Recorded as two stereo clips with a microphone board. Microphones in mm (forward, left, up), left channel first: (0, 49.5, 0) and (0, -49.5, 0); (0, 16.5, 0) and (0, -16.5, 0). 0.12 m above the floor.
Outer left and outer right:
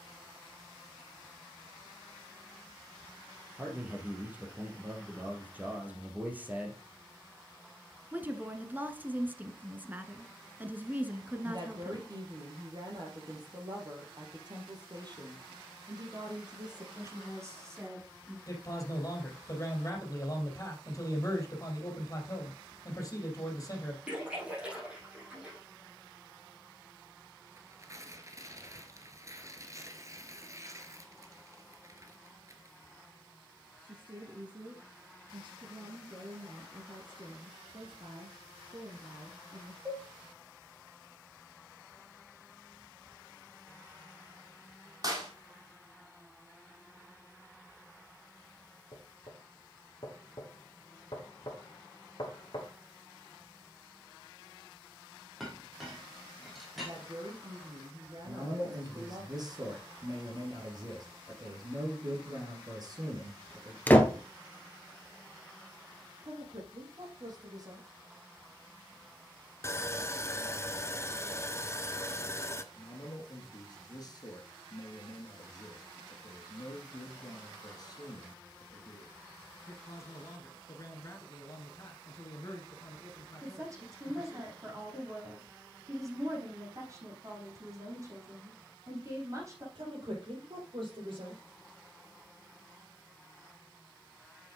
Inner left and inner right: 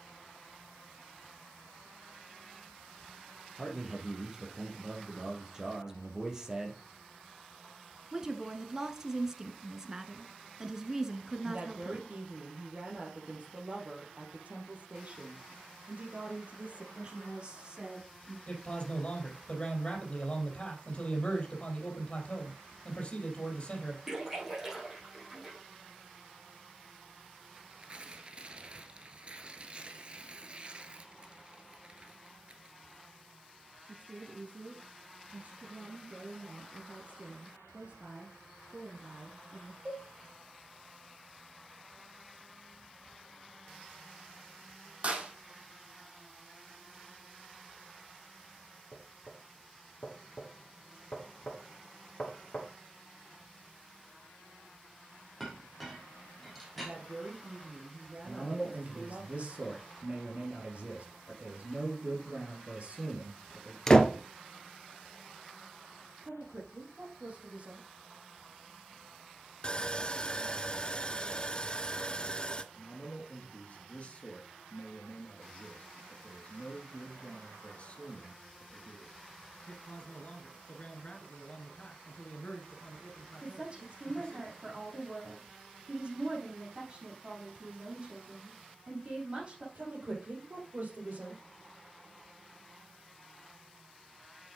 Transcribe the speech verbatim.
Hardly had he reached the point above the dog's jaws when a voice said, Winterbourne had lost his instinct in this matter, and his reason could not help him. That very evening he ran up against the lover at the Temple Station, and regarding to this the Prussian horse said, It paused no longer, but ran rapidly along the path until he emerged upon the open plateau, and proceeded toward the center of He steered easily and stood along the very mat without steering, close by, going by, and Nominal entries of this sort may or may not exist, but there is no good ground for assuming that they could. Tell me quickly, what was the result? Nominal entries of this sort may or may not exist, but there is no good ground for assuming that they did. It paused no longer, but ran rapidly along the path until he emerged upon the open plateau. With such a tender heart for all the world, he was more than an affectionate father to his own children, and gave much thought. Tell me quickly, what was the result?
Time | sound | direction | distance
3.6 | a man speaking | 20° right (ahead or behind) | 2.5 m
8.1 | a woman speaking | 20° right (ahead or behind) | 1.1 m
11.4 | a woman speaking | 50° right (ahead or behind) | 3 m
16.9 | a woman speaking | 30° right (ahead or behind) | 3 m
18.5 | a man speaking | 35° left (ahead or behind) | 3.5 m
24.1 | a splash | 15° right (ahead or behind) | 4.5 m
27.6 | tearing paper | 35° right (ahead or behind) | 1.3 m
33.8 | a woman speaking | 55° right (ahead or behind) | 1.9 m
39.9 | a cowbell | 25° right (ahead or behind) | 5.5 m
45.0 | a clap | 45° right (ahead or behind) | 3 m
48.9 | knocking | 50° left (ahead or behind) | 1.3 m
55.4 | a clink | centre (ahead or behind) | 3.5 m
56.7 | a woman speaking | 50° right (ahead or behind) | 3 m
58.2 | a man speaking | 45° right (ahead or behind) | 3 m
63.9 | a door slam | 20° left (ahead or behind) | 1.4 m
66.2 | a woman speaking | 40° right (ahead or behind) | 4.5 m
69.6 | sawing | 30° left (ahead or behind) | 0.6 m
72.7 | a man speaking | 45° left (ahead or behind) | 2 m
79.7 | a man speaking | 35° left (ahead or behind) | 1.7 m
83.4 | a woman speaking | 35° right (ahead or behind) | 6 m
89.8 | a woman speaking | 65° right (ahead or behind) | 4 m